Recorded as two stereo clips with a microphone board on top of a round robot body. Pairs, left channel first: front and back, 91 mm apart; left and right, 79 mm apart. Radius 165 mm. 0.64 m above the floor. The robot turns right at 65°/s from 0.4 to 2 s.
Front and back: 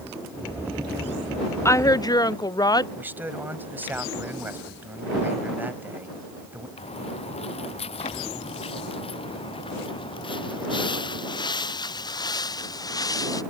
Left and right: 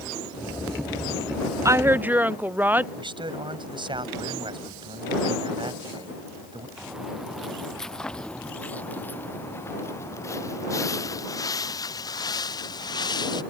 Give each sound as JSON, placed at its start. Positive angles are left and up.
{"t": 1.6, "sound": "a woman speaking", "azimuth_deg": -50}
{"t": 3.0, "sound": "a man speaking", "azimuth_deg": -110}
{"t": 6.8, "sound": "footsteps", "azimuth_deg": -10}